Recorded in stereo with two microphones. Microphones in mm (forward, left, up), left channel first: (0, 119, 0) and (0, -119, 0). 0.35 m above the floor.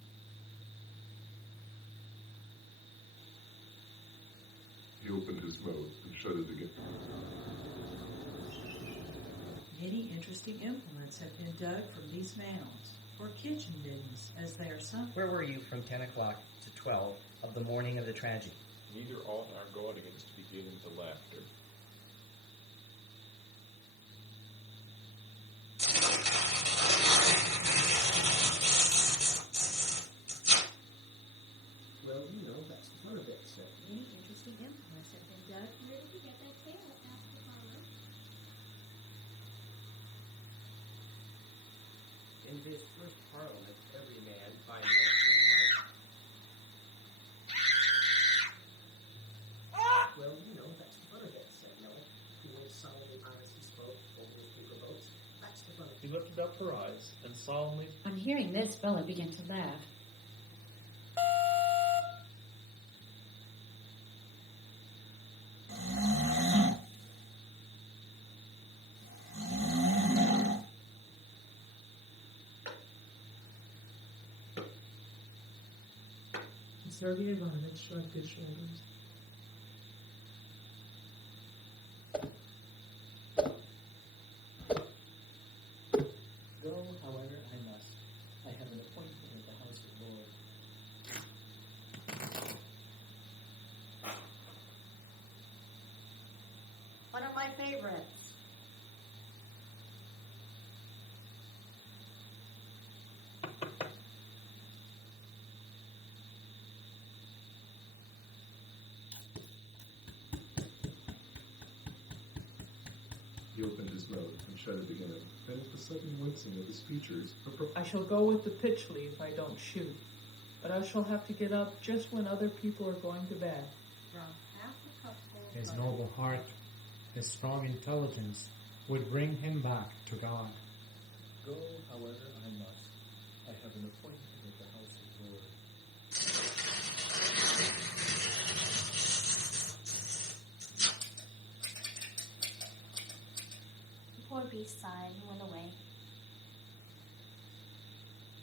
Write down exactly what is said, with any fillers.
He opened his mouth and shut it again. Many interesting implements have been dug from these mounds, or kitchen bins, as they are sunk. Where were you from ten o'clock to twelve of the morning of the tragedy? Neither ought our guardians to be given to laughter. Well, you know, that's none of it, sir. Many interesting implements have been dug. Where did you get that tail? Asked the farmer. In this first parliament, every man by natural right. Well, you know, that's the fun of it, said Noah. He went solemnly honestly spoke over his paper boats. That's the fun of it. He lifted up her eyes and solemnly... On hearing this, Bella began to laugh. Sergei Ivanovich shrugged his shoulders. Go, however, I must. I have an appointment at the House of Lords. One of my favorites. He opened his mouth and shut it again, and with a sudden wincing of his features, pro- I shall go with the Pytchley if I don't shoot, but I shall have to get up just when other people are going to bed. His noble heart, his strong intelligence, would bring him back to God. Go, however, I must. I have an appointment at the House of Lords. The poor beast sighed and went away.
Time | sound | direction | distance
5.0 | a man speaking | 45° right (ahead or behind) | 1.9 m
6.8 | a bird | 50° right (ahead or behind) | 3.5 m
9.7 | a woman speaking | 50° right (ahead or behind) | 2.5 m
15.2 | a man speaking | 40° left (ahead or behind) | 1.2 m
18.9 | a man speaking | 25° right (ahead or behind) | 0.9 m
25.8 | tearing paper | 80° right | 2.5 m
32.0 | a man speaking | 40° right (ahead or behind) | 3.5 m
33.8 | a woman speaking | 15° left (ahead or behind) | 1.3 m
35.8 | a woman speaking | 50° right (ahead or behind) | 3.5 m
42.4 | a man speaking | 65° right (ahead or behind) | 4 m
44.8 | a scream | 25° right (ahead or behind) | 1.1 m
50.1 | a man speaking | 65° right (ahead or behind) | 4.5 m
56.0 | a man speaking | 30° right (ahead or behind) | 1.1 m
58.0 | a woman speaking | 30° right (ahead or behind) | 1.6 m
61.2 | an alarm | 10° right (ahead or behind) | 0.7 m
65.7 | snoring | 55° right (ahead or behind) | 0.9 m
72.7 | a clap | 60° right (ahead or behind) | 4.5 m
76.8 | a woman speaking | 60° right (ahead or behind) | 4 m
82.1 | a whoosh | 5° left (ahead or behind) | 0.6 m
86.6 | a man speaking | 35° right (ahead or behind) | 1.8 m
91.0 | tearing paper | 35° right (ahead or behind) | 1.4 m
94.0 | crushing | 5° right (ahead or behind) | 1.2 m
97.1 | a woman speaking | 50° right (ahead or behind) | 1.6 m
103.4 | knocking | 20° left (ahead or behind) | 0.6 m
109.1 | tape being pulled | 5° right (ahead or behind) | 1.5 m
113.5 | a man speaking | 55° right (ahead or behind) | 4 m
117.8 | a woman speaking | 25° left (ahead or behind) | 1.3 m
124.1 | a woman speaking | 45° right (ahead or behind) | 3.5 m
125.5 | a man speaking | 30° left (ahead or behind) | 1.0 m
131.4 | a man speaking | 10° right (ahead or behind) | 1.5 m
136.1 | tearing paper | 40° right (ahead or behind) | 3 m
141.0 | scissors | 55° right (ahead or behind) | 2.5 m
144.2 | a woman speaking | 10° right (ahead or behind) | 2.0 m